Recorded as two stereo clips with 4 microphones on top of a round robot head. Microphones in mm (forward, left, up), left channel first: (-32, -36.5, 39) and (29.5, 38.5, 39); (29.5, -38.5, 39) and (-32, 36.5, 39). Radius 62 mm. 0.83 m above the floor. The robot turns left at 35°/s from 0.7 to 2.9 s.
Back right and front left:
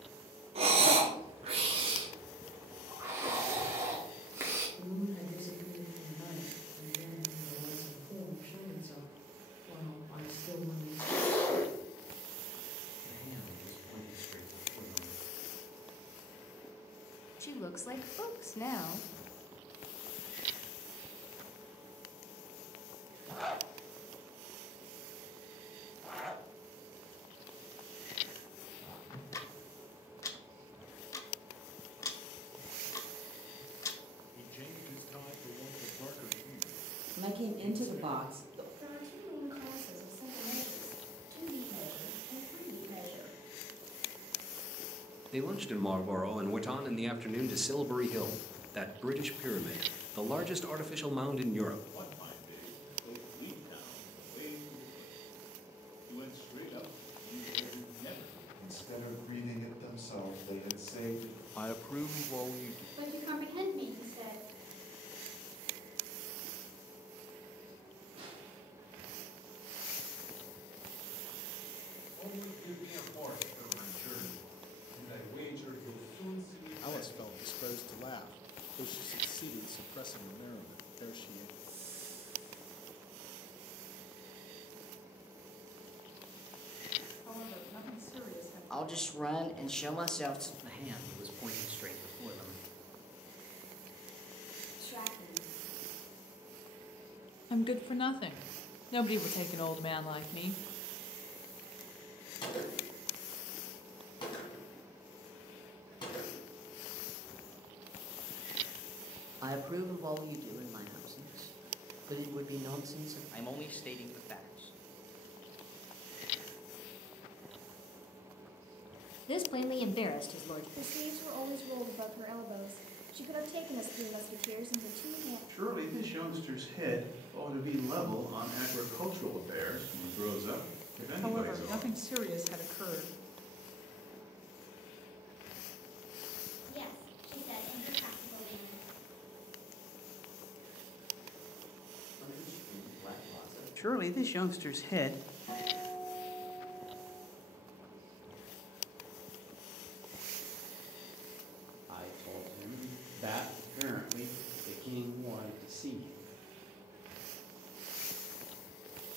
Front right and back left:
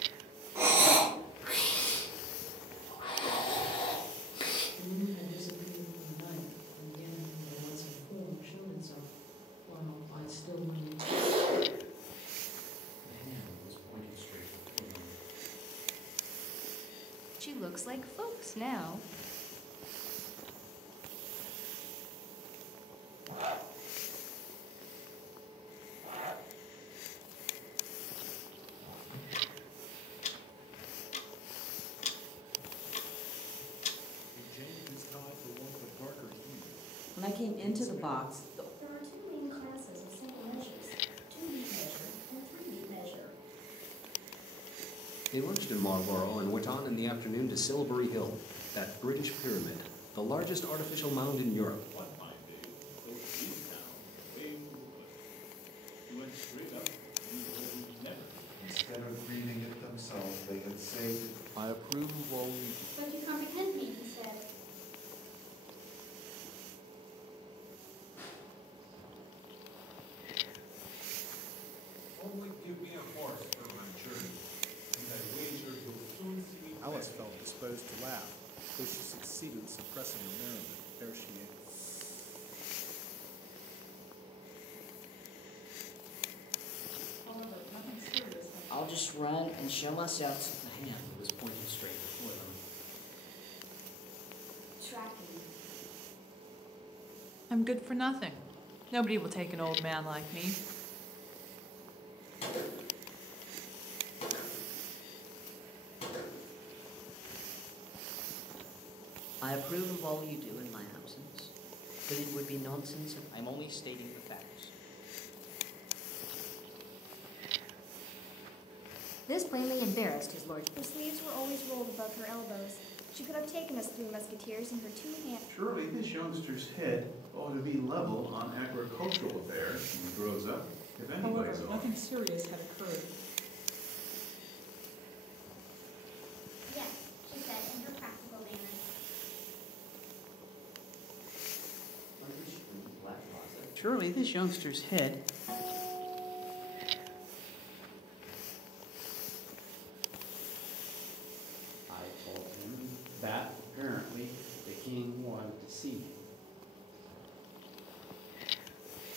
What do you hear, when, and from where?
0.6 s breathing: 65° left, 2.0 m; by 4.7 s 10° right, 2.0 m
4.8 s a woman speaking: 55° right, 3 m
11.0 s a zipper: 160° left, 1.1 m
13.0 s a man speaking: 65° right, 4 m
17.4 s a woman speaking: 135° right, 0.7 m
23.3 s a zipper: 145° left, 0.8 m
29.1 s ticking: 70° right, 0.6 m
34.4 s a man speaking: 75° right, 1.0 m
37.2 s a woman speaking: 35° left, 1.1 m
38.8 s a woman speaking: 110° left, 3.5 m
45.3 s a man speaking: 35° right, 0.9 m
51.9 s a man speaking: 85° right, 1.6 m
58.6 s a man speaking: 115° right, 4 m
61.5 s a man speaking: 160° left, 0.6 m
63.0 s a woman speaking: 90° left, 2.0 m
68.2 s a snare drum: 20° left, 1.9 m
72.2 s a man speaking: 90° right, 5 m
76.8 s a man speaking: 165° right, 0.7 m
81.6 s a whoosh: 65° left, 2.5 m
87.2 s a woman speaking: 65° right, 1.8 m
88.7 s a man speaking: 45° right, 1.0 m
90.6 s a man speaking: 25° right, 1.1 m
94.8 s a woman speaking: 165° right, 1.7 m
97.5 s a woman speaking: 145° right, 0.6 m
102.4 s a gunshot: 85° right, 2.5 m
109.4 s a man speaking: 30° left, 1.0 m
113.3 s a man speaking: 60° right, 0.8 m
119.3 s a woman speaking: 105° right, 0.8 m
120.8 s a woman speaking: 35° left, 0.7 m
125.5 s a man speaking: 90° left, 1.6 m
131.2 s a woman speaking: 135° left, 0.9 m
136.7 s a woman speaking: 120° right, 2.5 m
142.2 s a man speaking: 75° right, 3.5 m
143.8 s a man speaking: 80° right, 0.5 m
145.5 s a guitar: 160° right, 1.3 m
151.9 s a man speaking: 90° left, 1.1 m